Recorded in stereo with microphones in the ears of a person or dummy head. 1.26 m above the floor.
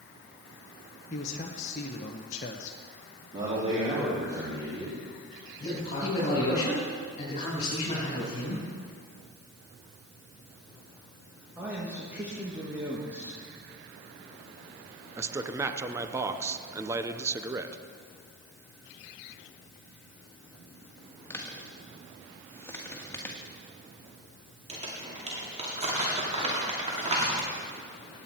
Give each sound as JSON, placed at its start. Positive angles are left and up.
{"t": 1.1, "sound": "a man speaking", "side_deg": 35, "distance_m": 0.8}
{"t": 3.3, "sound": "a man speaking", "side_deg": -25, "distance_m": 3.0}
{"t": 5.6, "sound": "a man speaking", "side_deg": 35, "distance_m": 4.0}
{"t": 11.6, "sound": "a man speaking", "side_deg": -15, "distance_m": 1.9}
{"t": 15.2, "sound": "a man speaking", "side_deg": -20, "distance_m": 0.6}
{"t": 21.3, "sound": "a man speaking", "side_deg": 15, "distance_m": 1.6}
{"t": 24.7, "sound": "crumpling", "side_deg": -30, "distance_m": 2.5}